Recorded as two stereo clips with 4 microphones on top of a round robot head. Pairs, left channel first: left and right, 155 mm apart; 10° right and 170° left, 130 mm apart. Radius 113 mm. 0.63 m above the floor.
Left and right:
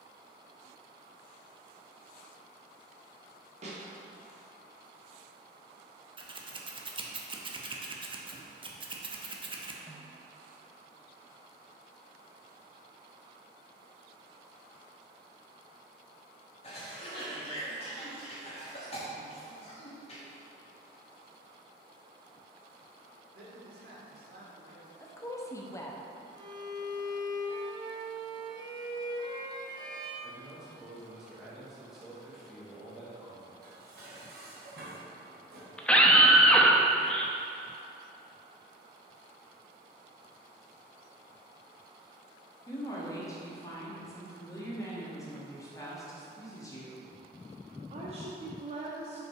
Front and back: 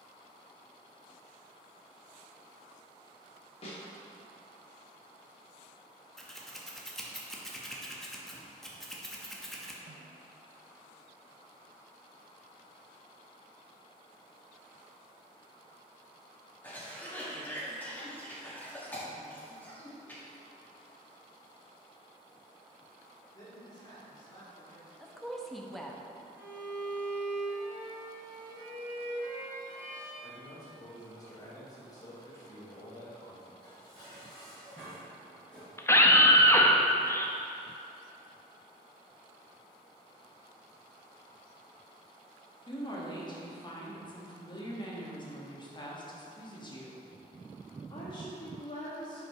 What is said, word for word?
Of course he will. I do not suppose that Mister Adams himself could feel all that confidence. You are late, you find that some familiar mannerism of years past displeases you. I should be glad to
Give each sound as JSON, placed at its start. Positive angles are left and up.
{"t": 3.6, "sound": "a snare drum", "azimuth_deg": -50, "distance_m": 1.4}
{"t": 6.2, "sound": "scissors", "azimuth_deg": -95, "distance_m": 0.8}
{"t": 9.9, "sound": "a snare drum", "azimuth_deg": -175, "distance_m": 0.7}
{"t": 16.6, "sound": "a cough", "azimuth_deg": 60, "distance_m": 1.4}
{"t": 23.3, "sound": "a man speaking", "azimuth_deg": -80, "distance_m": 1.6}
{"t": 25.0, "sound": "a woman speaking", "azimuth_deg": 75, "distance_m": 0.8}
{"t": 26.4, "sound": "a violin", "azimuth_deg": -130, "distance_m": 1.2}
{"t": 30.2, "sound": "a man speaking", "azimuth_deg": -5, "distance_m": 1.2}
{"t": 33.6, "sound": "dishes clattering", "azimuth_deg": -95, "distance_m": 2.0}
{"t": 35.8, "sound": "a scream", "azimuth_deg": 20, "distance_m": 0.7}
{"t": 42.7, "sound": "a woman speaking", "azimuth_deg": 25, "distance_m": 1.5}
{"t": 47.9, "sound": "a woman speaking", "azimuth_deg": -55, "distance_m": 0.8}